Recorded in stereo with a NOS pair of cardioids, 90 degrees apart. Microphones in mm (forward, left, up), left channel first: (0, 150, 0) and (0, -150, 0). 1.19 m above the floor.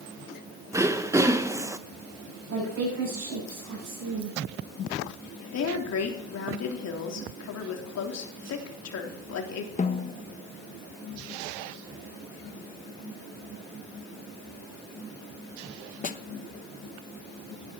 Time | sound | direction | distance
0.7 | throat clearing | 10° right | 0.8 m
2.5 | a woman speaking | 60° right | 8.5 m
5.5 | a woman speaking | 60° left | 3.5 m
9.8 | a snare drum | 25° left | 1.3 m
16.0 | a snare drum | 30° left | 1.0 m